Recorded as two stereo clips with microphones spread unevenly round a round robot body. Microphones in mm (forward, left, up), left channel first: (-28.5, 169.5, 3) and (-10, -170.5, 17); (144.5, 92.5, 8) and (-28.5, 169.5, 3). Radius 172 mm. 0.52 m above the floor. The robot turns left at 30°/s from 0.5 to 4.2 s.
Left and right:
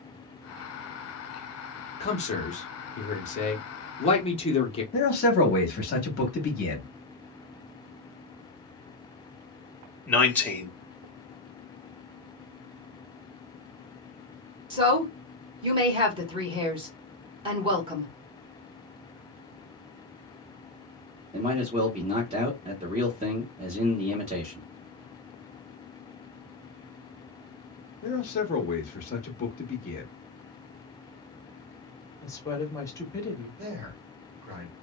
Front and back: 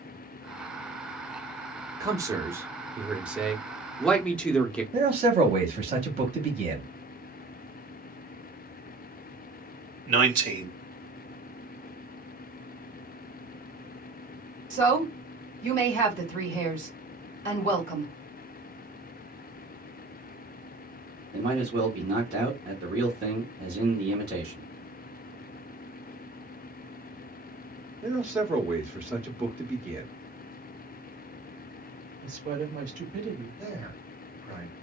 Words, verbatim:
"Come, sirs," he heard him say, "light me to their gate." There are several ways for such a book to begin. nineteen. So, you may have the three hairs, and welcome. They might as well be knocked out at the real thing as in the imitation. There are several ways for such a book to begin. In spite of my stupidity. There, cried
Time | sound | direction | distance
2.0 | a man speaking | 120° left | 0.7 m
4.9 | a man speaking | 130° left | 0.9 m
10.1 | a man speaking | 175° left | 0.9 m
14.7 | a woman speaking | 160° right | 1.3 m
21.3 | a man speaking | 155° right | 0.8 m
28.0 | a man speaking | 95° left | 0.7 m
32.2 | a woman speaking | 165° left | 0.9 m
33.6 | a man speaking | 45° right | 1.5 m